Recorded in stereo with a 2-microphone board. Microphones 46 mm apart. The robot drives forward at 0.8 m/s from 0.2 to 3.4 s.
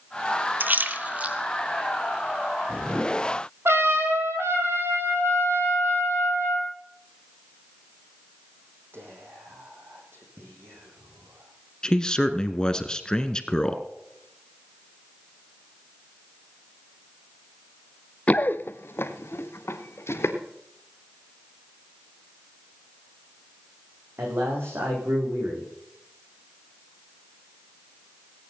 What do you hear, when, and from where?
0.6 s a splash: 50° right (ahead or behind), 0.9 m; by 1.4 s 30° right (ahead or behind), 1.4 m
3.6 s a trumpet: 70° right (ahead or behind), 3.5 m
8.9 s whispering: 65° right (ahead or behind), 5 m
11.8 s a man speaking: 15° left (ahead or behind), 1.1 m
18.3 s running footsteps: 30° left (ahead or behind), 0.7 m; by 20.4 s 75° left (ahead or behind), 3.5 m
24.2 s a man speaking: 65° right (ahead or behind), 8 m